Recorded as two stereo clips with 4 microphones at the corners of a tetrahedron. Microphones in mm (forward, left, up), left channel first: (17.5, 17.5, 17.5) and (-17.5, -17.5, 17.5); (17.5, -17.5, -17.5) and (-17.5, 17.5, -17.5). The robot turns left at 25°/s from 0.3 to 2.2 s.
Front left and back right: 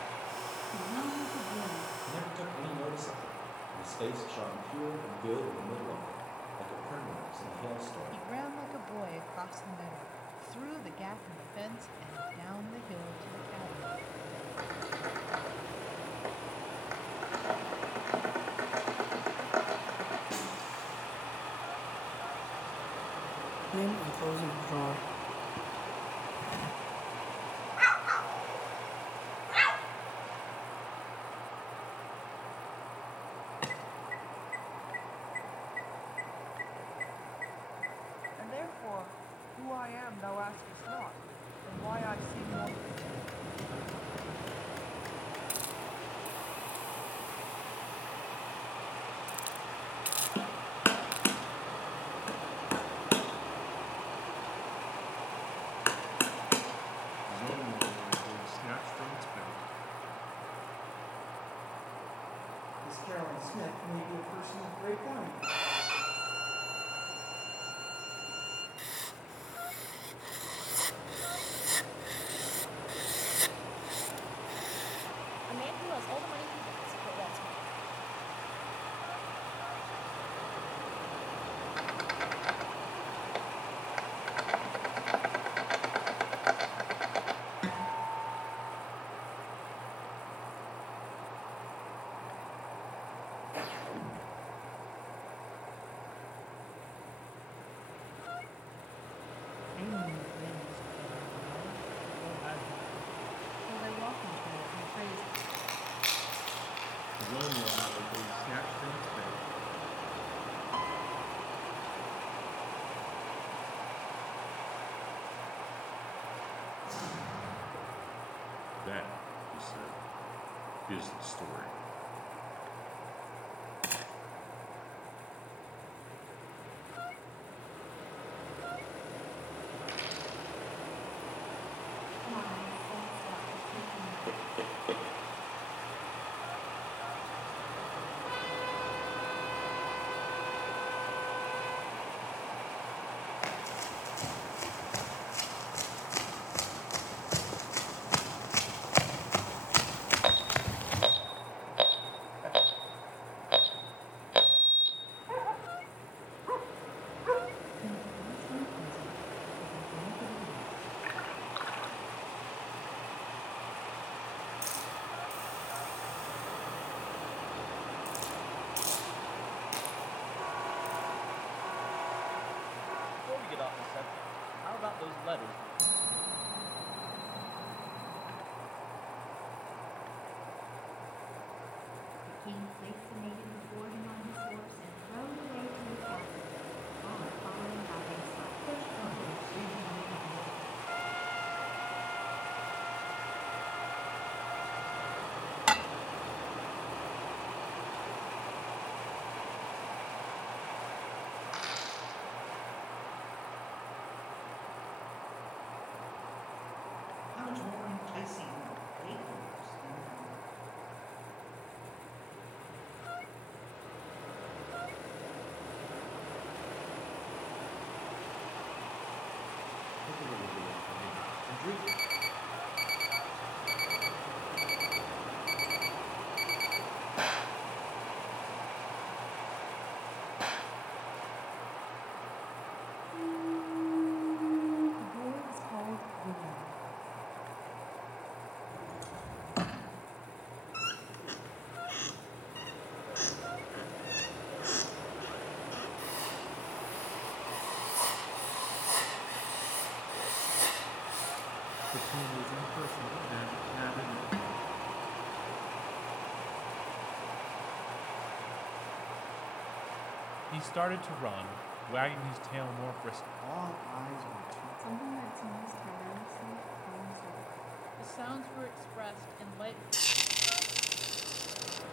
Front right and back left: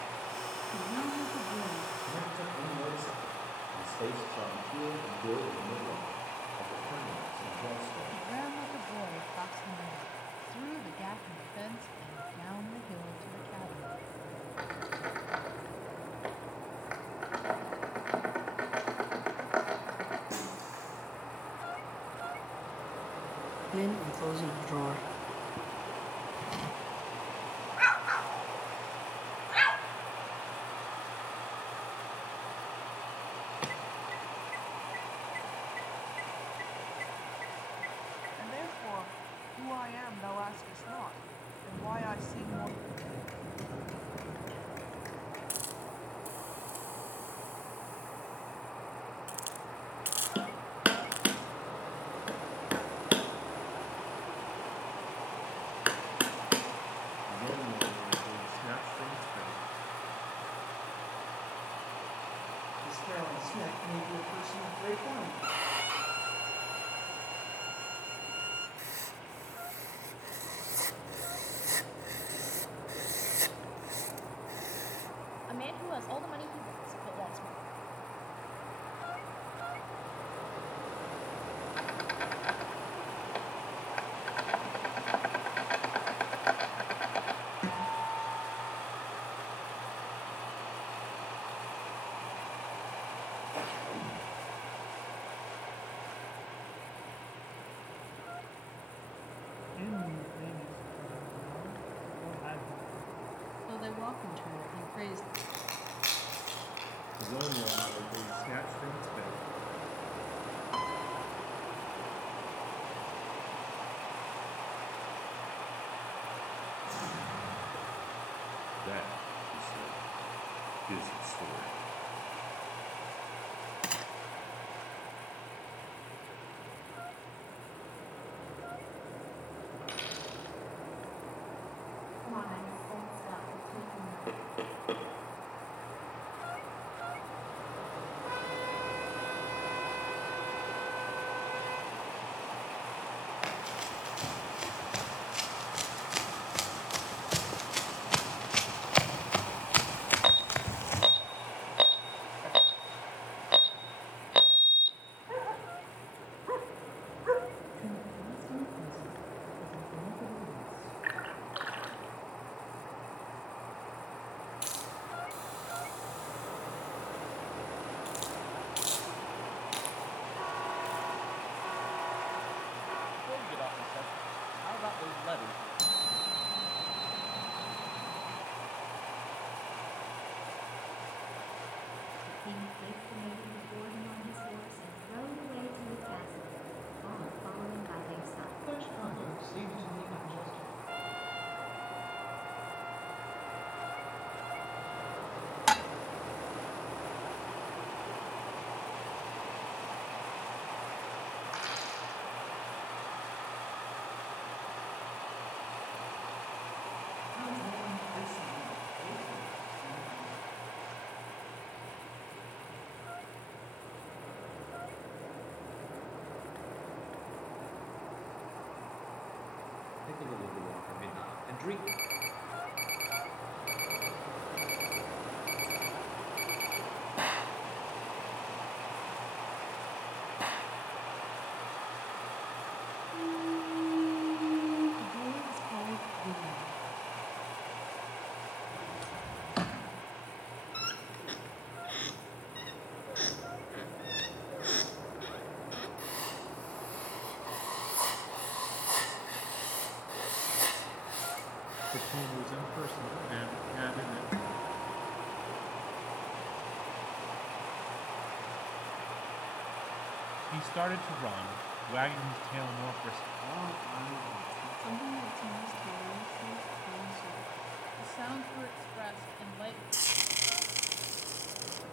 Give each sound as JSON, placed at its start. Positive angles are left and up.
{"t": 0.7, "sound": "a woman speaking", "azimuth_deg": -110, "distance_m": 2.5}
{"t": 2.1, "sound": "a man speaking", "azimuth_deg": 145, "distance_m": 8.0}
{"t": 8.1, "sound": "a woman speaking", "azimuth_deg": -70, "distance_m": 1.3}
{"t": 14.6, "sound": "a squeak", "azimuth_deg": -160, "distance_m": 2.5}
{"t": 20.3, "sound": "breaking glass", "azimuth_deg": 125, "distance_m": 7.0}
{"t": 23.7, "sound": "a drawer", "azimuth_deg": 60, "distance_m": 0.7}
{"t": 27.8, "sound": "an explosion", "azimuth_deg": -15, "distance_m": 0.9}
{"t": 33.6, "sound": "an alarm", "azimuth_deg": 85, "distance_m": 1.7}
{"t": 38.4, "sound": "a woman speaking", "azimuth_deg": 15, "distance_m": 1.3}
{"t": 41.7, "sound": "a bell", "azimuth_deg": -35, "distance_m": 4.0}
{"t": 45.5, "sound": "a hiss", "azimuth_deg": 175, "distance_m": 1.0}
{"t": 50.4, "sound": "hammering", "azimuth_deg": 80, "distance_m": 1.5}
{"t": 57.3, "sound": "a man speaking", "azimuth_deg": 140, "distance_m": 3.0}
{"t": 62.8, "sound": "a man speaking", "azimuth_deg": 60, "distance_m": 8.5}
{"t": 65.4, "sound": "a violin", "azimuth_deg": 165, "distance_m": 1.6}
{"t": 68.8, "sound": "writing", "azimuth_deg": 140, "distance_m": 0.7}
{"t": 75.5, "sound": "a woman speaking", "azimuth_deg": -70, "distance_m": 1.4}
{"t": 81.8, "sound": "a squeak", "azimuth_deg": -65, "distance_m": 0.6}
{"t": 87.6, "sound": "a guitar", "azimuth_deg": -35, "distance_m": 3.0}
{"t": 93.5, "sound": "a whoosh", "azimuth_deg": 175, "distance_m": 3.5}
{"t": 99.8, "sound": "a woman speaking", "azimuth_deg": -45, "distance_m": 1.1}
{"t": 103.7, "sound": "a woman speaking", "azimuth_deg": -145, "distance_m": 2.0}
{"t": 105.3, "sound": "a crack", "azimuth_deg": 110, "distance_m": 7.5}
{"t": 107.2, "sound": "a man speaking", "azimuth_deg": -15, "distance_m": 3.5}
{"t": 110.7, "sound": "a piano", "azimuth_deg": -140, "distance_m": 1.1}
{"t": 116.9, "sound": "an explosion", "azimuth_deg": 125, "distance_m": 7.5}
{"t": 118.8, "sound": "a man speaking", "azimuth_deg": 120, "distance_m": 3.0}
{"t": 123.8, "sound": "a gunshot", "azimuth_deg": -165, "distance_m": 0.8}
{"t": 129.8, "sound": "a dropped coin", "azimuth_deg": -95, "distance_m": 3.0}
{"t": 132.2, "sound": "a woman speaking", "azimuth_deg": 0, "distance_m": 10.0}
{"t": 134.3, "sound": "knocking", "azimuth_deg": -90, "distance_m": 6.5}
{"t": 138.2, "sound": "a trumpet", "azimuth_deg": 110, "distance_m": 6.0}
{"t": 143.4, "sound": "running footsteps", "azimuth_deg": 70, "distance_m": 6.0}
{"t": 150.2, "sound": "an alarm", "azimuth_deg": 180, "distance_m": 1.0}
{"t": 155.3, "sound": "a dog barking", "azimuth_deg": 160, "distance_m": 1.1}
{"t": 157.8, "sound": "a woman speaking", "azimuth_deg": 90, "distance_m": 3.5}
{"t": 161.0, "sound": "a splash", "azimuth_deg": 85, "distance_m": 1.9}
{"t": 164.6, "sound": "a hiss", "azimuth_deg": -150, "distance_m": 4.0}
{"t": 170.4, "sound": "a buzzer", "azimuth_deg": -155, "distance_m": 7.5}
{"t": 173.2, "sound": "a man speaking", "azimuth_deg": -90, "distance_m": 1.0}
{"t": 175.8, "sound": "a chime", "azimuth_deg": -155, "distance_m": 2.0}
{"t": 182.3, "sound": "a woman speaking", "azimuth_deg": 100, "distance_m": 3.5}
{"t": 188.7, "sound": "a man speaking", "azimuth_deg": 20, "distance_m": 9.0}
{"t": 190.9, "sound": "a trumpet", "azimuth_deg": 95, "distance_m": 0.7}
{"t": 195.7, "sound": "dishes clattering", "azimuth_deg": -140, "distance_m": 0.6}
{"t": 201.5, "sound": "a dropped coin", "azimuth_deg": 150, "distance_m": 5.5}
{"t": 207.3, "sound": "a man speaking", "azimuth_deg": 140, "distance_m": 8.5}
{"t": 220.1, "sound": "a man speaking", "azimuth_deg": 25, "distance_m": 4.5}
{"t": 221.9, "sound": "an alarm", "azimuth_deg": 160, "distance_m": 0.9}
{"t": 227.2, "sound": "a gunshot", "azimuth_deg": 170, "distance_m": 0.9}
{"t": 233.1, "sound": "a clunk", "azimuth_deg": 95, "distance_m": 2.0}
{"t": 235.0, "sound": "a woman speaking", "azimuth_deg": -150, "distance_m": 2.0}
{"t": 238.7, "sound": "a sliding door", "azimuth_deg": 30, "distance_m": 4.0}
{"t": 240.7, "sound": "a squeak", "azimuth_deg": 10, "distance_m": 0.9}
{"t": 246.0, "sound": "writing", "azimuth_deg": 15, "distance_m": 6.5}
{"t": 251.9, "sound": "a man speaking", "azimuth_deg": 70, "distance_m": 2.5}
{"t": 254.3, "sound": "a guitar", "azimuth_deg": -20, "distance_m": 2.0}
{"t": 260.5, "sound": "a man speaking", "azimuth_deg": 130, "distance_m": 0.9}
{"t": 263.4, "sound": "a man speaking", "azimuth_deg": 140, "distance_m": 2.5}
{"t": 264.8, "sound": "a woman speaking", "azimuth_deg": 20, "distance_m": 1.7}
{"t": 268.0, "sound": "a woman speaking", "azimuth_deg": 90, "distance_m": 1.1}
{"t": 269.9, "sound": "frying", "azimuth_deg": 120, "distance_m": 0.5}